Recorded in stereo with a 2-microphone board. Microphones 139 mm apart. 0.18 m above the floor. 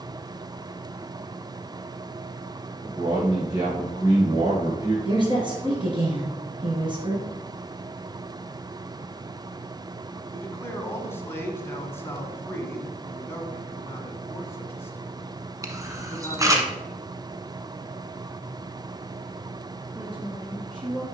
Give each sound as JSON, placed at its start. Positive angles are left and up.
{"t": 2.8, "sound": "a man speaking", "side_deg": -20, "distance_m": 2.5}
{"t": 5.0, "sound": "a woman speaking", "side_deg": -35, "distance_m": 2.5}
{"t": 10.3, "sound": "a man speaking", "side_deg": 15, "distance_m": 1.3}
{"t": 15.6, "sound": "a camera shutter", "side_deg": -25, "distance_m": 1.1}
{"t": 19.9, "sound": "a woman speaking", "side_deg": -35, "distance_m": 3.5}